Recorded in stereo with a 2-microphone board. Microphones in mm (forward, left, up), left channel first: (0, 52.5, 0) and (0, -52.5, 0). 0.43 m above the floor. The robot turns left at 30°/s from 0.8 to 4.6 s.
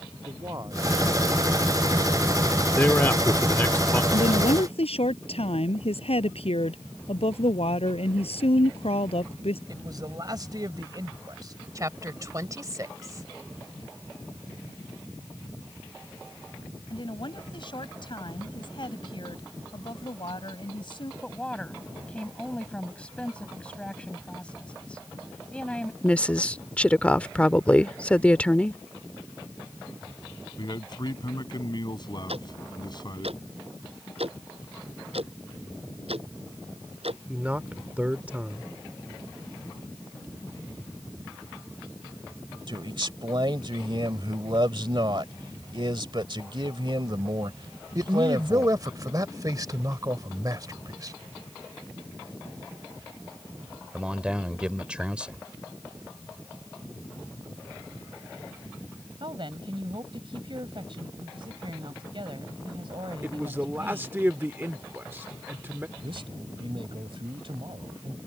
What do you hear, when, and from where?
0.1 s a man speaking: 40° right; by 2.8 s 100° right
2.8 s a man speaking: 20° left (ahead or behind)
4.1 s a woman speaking: 70° left (ahead or behind); by 9.6 s 80° left
9.7 s a man speaking: 45° right (ahead or behind)
11.8 s a woman speaking: 35° right (ahead or behind)
16.9 s a woman speaking: 55° left (ahead or behind)
21.2 s a woman speaking: 10° left (ahead or behind)
26.0 s a woman speaking: 15° left (ahead or behind)
30.6 s a man speaking: 50° left (ahead or behind)
32.3 s ticking: 90° right
37.3 s a man speaking: 15° right (ahead or behind)
42.7 s a man speaking: 50° right (ahead or behind)
48.0 s a man speaking: 40° right (ahead or behind)
53.9 s a man speaking: 10° right (ahead or behind)
59.2 s a woman speaking: 60° right (ahead or behind)
63.2 s a man speaking: 20° right (ahead or behind)
66.0 s a man speaking: 60° right (ahead or behind)